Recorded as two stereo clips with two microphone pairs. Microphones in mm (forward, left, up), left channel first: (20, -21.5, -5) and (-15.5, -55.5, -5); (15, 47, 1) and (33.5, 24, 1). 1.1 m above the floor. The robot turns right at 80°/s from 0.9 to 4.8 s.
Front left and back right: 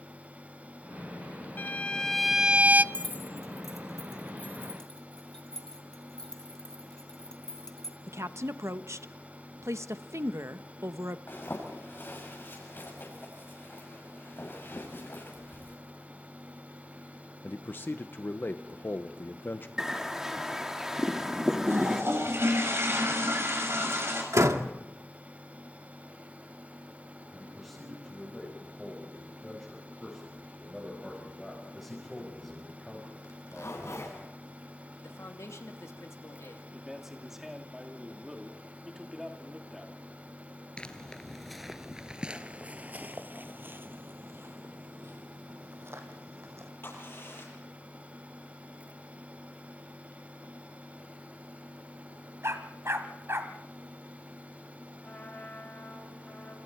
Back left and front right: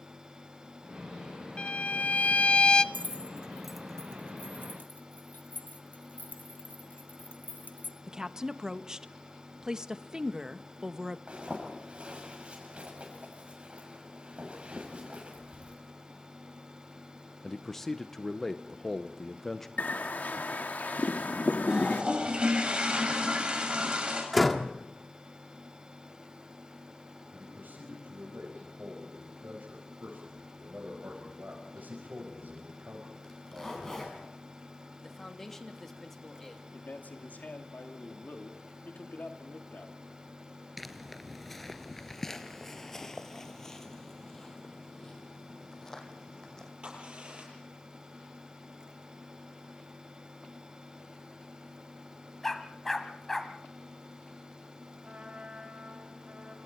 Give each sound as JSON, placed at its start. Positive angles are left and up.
{"t": 1.6, "sound": "a violin", "azimuth_deg": 85, "distance_m": 0.6}
{"t": 2.9, "sound": "keys jangling", "azimuth_deg": -30, "distance_m": 1.9}
{"t": 8.1, "sound": "a woman speaking", "azimuth_deg": -120, "distance_m": 0.8}
{"t": 11.3, "sound": "a zipper", "azimuth_deg": 0, "distance_m": 7.0}
{"t": 17.4, "sound": "a man speaking", "azimuth_deg": 55, "distance_m": 0.8}
{"t": 19.8, "sound": "a bird", "azimuth_deg": 145, "distance_m": 1.7}
{"t": 21.6, "sound": "a toilet flushing", "azimuth_deg": -105, "distance_m": 6.0}
{"t": 24.3, "sound": "a door slam", "azimuth_deg": -140, "distance_m": 1.5}
{"t": 27.3, "sound": "a man speaking", "azimuth_deg": -50, "distance_m": 5.0}
{"t": 33.2, "sound": "a zipper", "azimuth_deg": 55, "distance_m": 6.0}
{"t": 35.0, "sound": "a man speaking", "azimuth_deg": 50, "distance_m": 2.0}
{"t": 36.7, "sound": "a man speaking", "azimuth_deg": 140, "distance_m": 2.5}
{"t": 40.8, "sound": "footsteps", "azimuth_deg": 40, "distance_m": 1.1}
{"t": 46.8, "sound": "a crack", "azimuth_deg": 5, "distance_m": 9.0}
{"t": 52.4, "sound": "a dog barking", "azimuth_deg": -150, "distance_m": 1.9}
{"t": 55.0, "sound": "a trumpet", "azimuth_deg": -10, "distance_m": 7.0}